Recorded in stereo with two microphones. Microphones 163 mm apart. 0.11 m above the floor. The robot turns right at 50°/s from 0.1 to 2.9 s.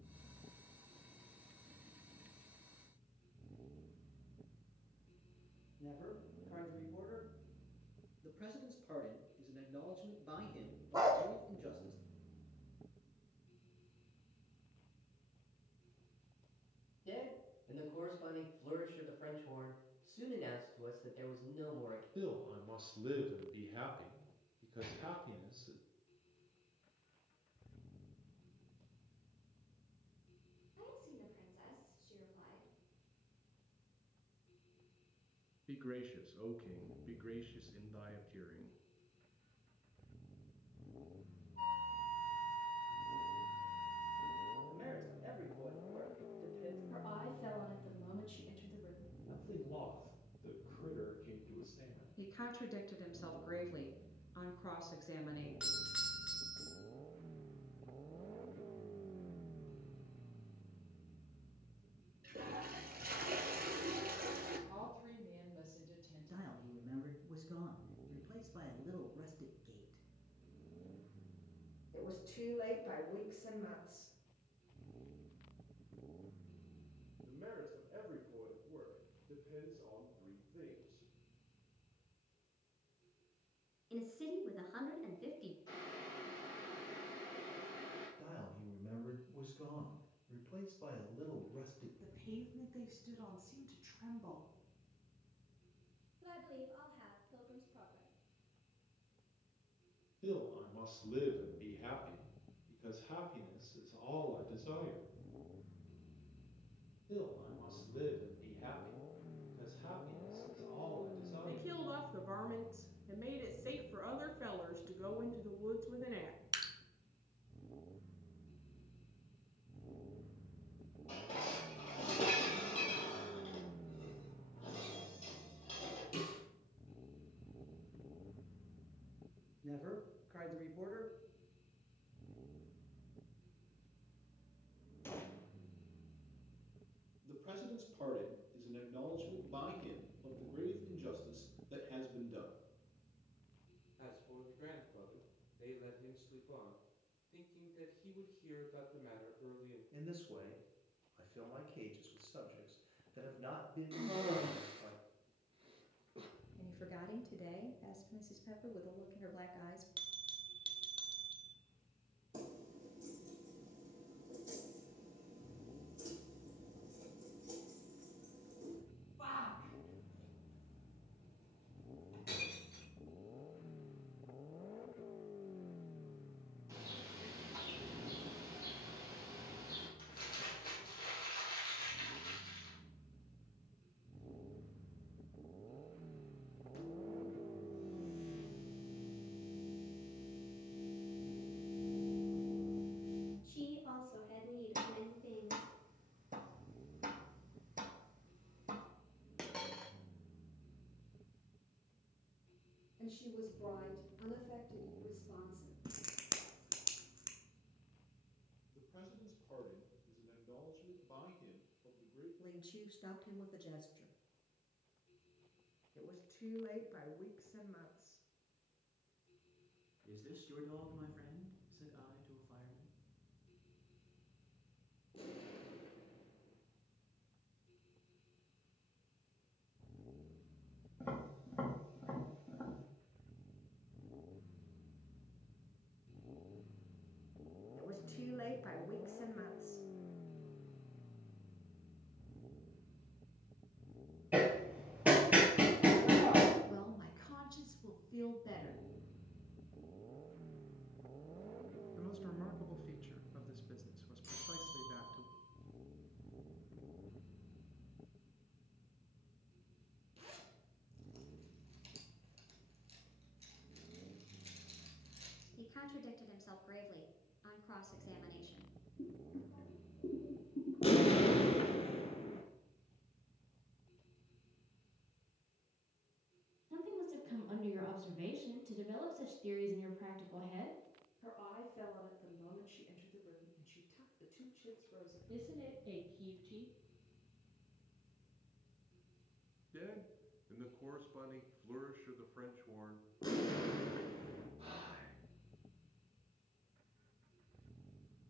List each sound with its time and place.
5.8 s a man speaking: 45° left (ahead or behind), 3 m
8.2 s a man speaking: 5° right (ahead or behind), 1.6 m
10.9 s a dog barking: 25° right (ahead or behind), 1.2 m
17.1 s a man speaking: 50° left (ahead or behind), 4.5 m
22.1 s a man speaking: 30° right (ahead or behind), 1.5 m
24.8 s a gunshot: 70° left (ahead or behind), 3.5 m
30.8 s a woman speaking: 60° left (ahead or behind), 4.5 m
35.7 s a man speaking: 5° right (ahead or behind), 1.1 m
41.6 s a flute: 65° left (ahead or behind), 3.5 m
44.6 s a man speaking: 45° right (ahead or behind), 2.5 m
46.9 s a woman speaking: 40° left (ahead or behind), 3 m
49.2 s a man speaking: 55° left (ahead or behind), 4 m
52.2 s a woman speaking: 20° left (ahead or behind), 1.3 m
55.6 s a doorbell: 5° right (ahead or behind), 1.8 m
62.2 s a toilet flushing: 70° right (ahead or behind), 0.8 m
64.7 s a woman speaking: 35° right (ahead or behind), 3 m
66.3 s a man speaking: 25° right (ahead or behind), 1.1 m
71.9 s a woman speaking: 70° left (ahead or behind), 4 m
77.2 s a man speaking: 45° right (ahead or behind), 1.8 m
83.9 s a woman speaking: centre (ahead or behind), 1.8 m
85.7 s boiling: 25° left (ahead or behind), 3 m
88.2 s a man speaking: 10° left (ahead or behind), 3 m
92.0 s a woman speaking: 20° right (ahead or behind), 1.5 m
96.2 s a woman speaking: 35° right (ahead or behind), 2.5 m
100.2 s a man speaking: 55° left (ahead or behind), 3.5 m
107.1 s a man speaking: 65° left (ahead or behind), 4.5 m
111.5 s a woman speaking: 15° right (ahead or behind), 1.1 m
116.5 s dripping: 25° right (ahead or behind), 0.6 m
121.1 s dishes clattering: 45° left (ahead or behind), 3 m
126.1 s a snare drum: 65° left (ahead or behind), 3 m
129.6 s a man speaking: centre (ahead or behind), 1.8 m
135.1 s a gunshot: 15° left (ahead or behind), 0.5 m
137.2 s a man speaking: 40° right (ahead or behind), 3 m
144.0 s a man speaking: 75° left (ahead or behind), 4 m
149.9 s a man speaking: 35° right (ahead or behind), 2.5 m
153.9 s a cough: 35° right (ahead or behind), 1.6 m
156.6 s a woman speaking: 20° left (ahead or behind), 1.6 m
160.0 s a bell: 30° right (ahead or behind), 0.5 m
162.3 s keys jangling: 50° right (ahead or behind), 2.5 m
169.2 s a shout: 40° left (ahead or behind), 3 m
172.3 s breaking glass: 85° left, 3.5 m
176.7 s a bird: 20° right (ahead or behind), 2 m
180.0 s crumpling: 65° left (ahead or behind), 3.5 m
186.7 s a microwave: 80° left, 5 m
193.4 s a woman speaking: 60° left (ahead or behind), 3.5 m
194.8 s tapping: 55° right (ahead or behind), 1.0 m
199.4 s a dropped coin: 5° left (ahead or behind), 1.5 m
203.0 s a woman speaking: 40° left (ahead or behind), 3.5 m
205.8 s a crack: 25° right (ahead or behind), 0.7 m
208.7 s a man speaking: 20° left (ahead or behind), 2.5 m
212.4 s a woman speaking: 30° left (ahead or behind), 1.4 m
215.9 s a woman speaking: 15° left (ahead or behind), 1.2 m
220.1 s a man speaking: 10° right (ahead or behind), 1.7 m
225.1 s an explosion: 35° left (ahead or behind), 1.3 m
231.0 s tapping: 15° left (ahead or behind), 2.5 m
237.8 s a woman speaking: 15° left (ahead or behind), 1.2 m
244.3 s hammering: 10° right (ahead or behind), 1.7 m
246.7 s a woman speaking: 25° left (ahead or behind), 1.4 m
251.9 s a man speaking: 5° left (ahead or behind), 1.1 m
254.2 s a bell: 15° left (ahead or behind), 1.9 m
260.2 s a zipper: 40° right (ahead or behind), 1.5 m
265.6 s a woman speaking: 20° left (ahead or behind), 1.2 m
269.0 s boiling: 55° left (ahead or behind), 1.8 m
270.8 s an explosion: 40° left (ahead or behind), 0.8 m
276.7 s a woman speaking: 45° right (ahead or behind), 3.5 m
281.2 s a woman speaking: 45° left (ahead or behind), 2.5 m
285.3 s a woman speaking: 30° right (ahead or behind), 1.4 m
289.7 s a man speaking: 10° right (ahead or behind), 1.1 m
293.2 s an explosion: 25° left (ahead or behind), 1.3 m
294.6 s whispering: 40° right (ahead or behind), 1.9 m